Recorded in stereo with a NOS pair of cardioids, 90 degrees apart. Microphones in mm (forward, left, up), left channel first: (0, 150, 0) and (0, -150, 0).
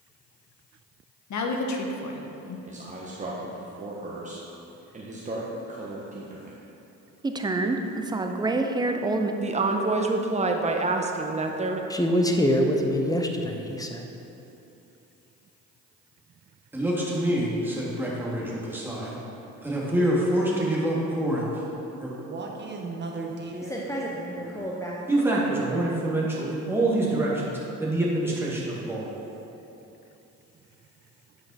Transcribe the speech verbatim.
Now we have a treat for you. His eyes darkened before hers, and his dark color deepening. He turned and saw a gray-haired old man. The envoys replied by asking that their... She was here with me yesterday, he said. It looks to me, said Breckenridge with a sigh, that if we are forced to give up Corinth, or what in Mother dear, said President with a cold rap. Few factors are more influential in all these directions than the administration of law.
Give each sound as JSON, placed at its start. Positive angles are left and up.
{"t": 1.3, "sound": "a woman speaking", "azimuth_deg": 60, "distance_m": 1.1}
{"t": 2.7, "sound": "a man speaking", "azimuth_deg": -25, "distance_m": 1.2}
{"t": 7.2, "sound": "a woman speaking", "azimuth_deg": -15, "distance_m": 0.6}
{"t": 9.4, "sound": "a woman speaking", "azimuth_deg": -20, "distance_m": 0.9}
{"t": 11.9, "sound": "a man speaking", "azimuth_deg": 10, "distance_m": 0.8}
{"t": 16.7, "sound": "a man speaking", "azimuth_deg": -5, "distance_m": 2.0}
{"t": 22.2, "sound": "a man speaking", "azimuth_deg": -35, "distance_m": 1.4}
{"t": 23.6, "sound": "a woman speaking", "azimuth_deg": 10, "distance_m": 0.9}
{"t": 25.1, "sound": "a man speaking", "azimuth_deg": -5, "distance_m": 2.0}